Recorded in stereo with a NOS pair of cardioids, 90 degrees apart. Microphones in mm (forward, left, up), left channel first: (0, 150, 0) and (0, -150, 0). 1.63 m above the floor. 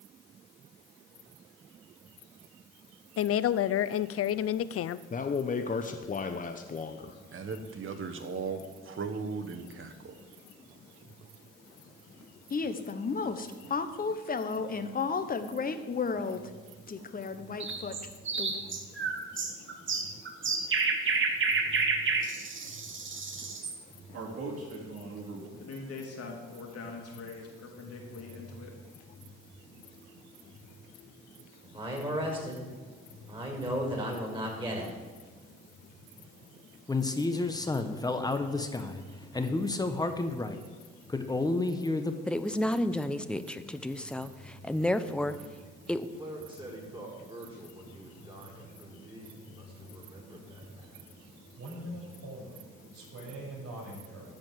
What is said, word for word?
They made a litter and carried him into camp. That will make our supply last longer. And then the others all crowed and cackled. He is the most awful fellow in all the great world, declared Whitefoot the Our boat's been gone over. The noonday sun poured down its rays perpendicularly into it. I am arrested. I know that I will not get it. When Caesar's sun fell out of the sky, and whoso hearkened right could only hear the... But it was not in Johnny's nature to do so, and therefore it... The cleric said he thought Virgil, when he was dying for the deed, must have remembered that. One minute only, swaying and nodding her,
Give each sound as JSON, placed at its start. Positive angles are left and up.
{"t": 3.2, "sound": "a woman speaking", "azimuth_deg": 55, "distance_m": 0.6}
{"t": 5.1, "sound": "a man speaking", "azimuth_deg": 30, "distance_m": 0.8}
{"t": 7.3, "sound": "a man speaking", "azimuth_deg": -45, "distance_m": 1.4}
{"t": 12.5, "sound": "a woman speaking", "azimuth_deg": 30, "distance_m": 1.1}
{"t": 17.6, "sound": "a bird", "azimuth_deg": -45, "distance_m": 1.7}
{"t": 24.1, "sound": "a man speaking", "azimuth_deg": -55, "distance_m": 3.0}
{"t": 25.6, "sound": "a man speaking", "azimuth_deg": 55, "distance_m": 3.0}
{"t": 31.6, "sound": "a man speaking", "azimuth_deg": -20, "distance_m": 5.5}
{"t": 36.9, "sound": "a man speaking", "azimuth_deg": 15, "distance_m": 1.0}
{"t": 42.3, "sound": "a woman speaking", "azimuth_deg": 5, "distance_m": 0.7}
{"t": 46.2, "sound": "a man speaking", "azimuth_deg": -20, "distance_m": 5.0}
{"t": 51.6, "sound": "a man speaking", "azimuth_deg": -55, "distance_m": 6.5}